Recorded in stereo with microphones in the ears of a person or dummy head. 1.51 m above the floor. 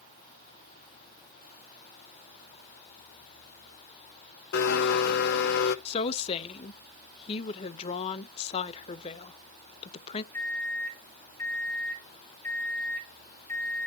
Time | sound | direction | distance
4.5 | a blender | 55° left (ahead or behind) | 0.9 m
5.8 | a woman speaking | 40° left (ahead or behind) | 0.6 m
10.3 | a microwave | 10° left (ahead or behind) | 1.2 m